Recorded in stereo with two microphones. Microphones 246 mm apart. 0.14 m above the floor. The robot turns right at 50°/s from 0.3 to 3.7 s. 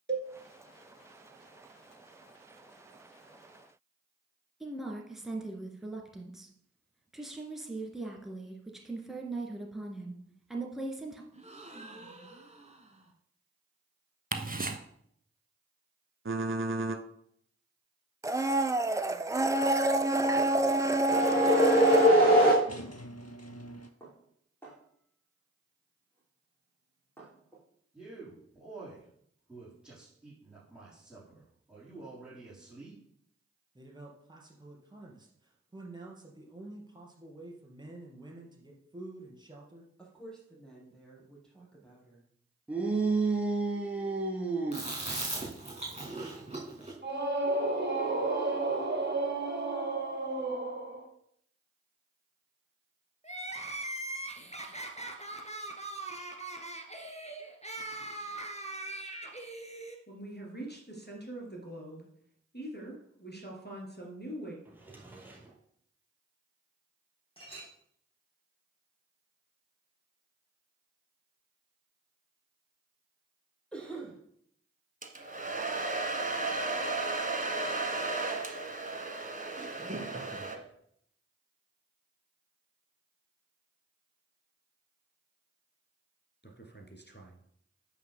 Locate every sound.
0.1 s a cowbell: 45° right (ahead or behind), 1.4 m
4.6 s a woman speaking: centre (ahead or behind), 1.8 m
11.3 s a gasp: 25° right (ahead or behind), 1.5 m
14.3 s ticking: 35° right (ahead or behind), 0.9 m
16.2 s typing on a keyboard: 50° right (ahead or behind), 0.8 m
18.2 s a blender: 10° right (ahead or behind), 0.6 m
21.1 s a whoosh: 35° left (ahead or behind), 4.5 m
22.6 s a squeak: 75° left (ahead or behind), 0.8 m
24.0 s dishes clattering: 10° left (ahead or behind), 5 m
27.9 s a man speaking: 5° right (ahead or behind), 5 m
33.8 s a man speaking: 15° right (ahead or behind), 2.5 m
40.0 s a woman speaking: 5° left (ahead or behind), 4.5 m
42.7 s a shout: 5° right (ahead or behind), 1.4 m
44.7 s chewing: 25° right (ahead or behind), 4.5 m
47.0 s a scream: 40° right (ahead or behind), 3 m
53.2 s crying: 25° left (ahead or behind), 1.4 m
60.1 s a woman speaking: 40° left (ahead or behind), 3 m
64.7 s a drawer: 5° right (ahead or behind), 2 m
67.4 s a clink: 20° left (ahead or behind), 5 m
73.7 s a cough: 5° left (ahead or behind), 4 m
75.0 s a hair dryer: 30° right (ahead or behind), 1.2 m
79.6 s laughter: 25° right (ahead or behind), 3 m
86.4 s a man speaking: 40° left (ahead or behind), 1.7 m